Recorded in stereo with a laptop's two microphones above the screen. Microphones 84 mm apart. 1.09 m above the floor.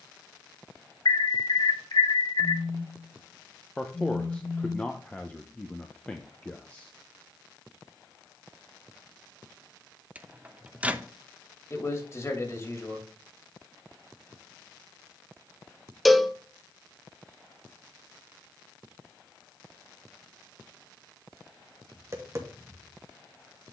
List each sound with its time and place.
1.1 s an alarm: 60° left (ahead or behind), 0.9 m
2.4 s a phone buzzing: 75° left (ahead or behind), 5.5 m
3.8 s a man speaking: 15° left (ahead or behind), 0.7 m
10.2 s a microwave: 20° right (ahead or behind), 0.7 m
11.7 s a man speaking: 35° left (ahead or behind), 2.5 m
16.1 s a cowbell: centre (ahead or behind), 0.6 m
21.9 s tapping: 35° right (ahead or behind), 0.9 m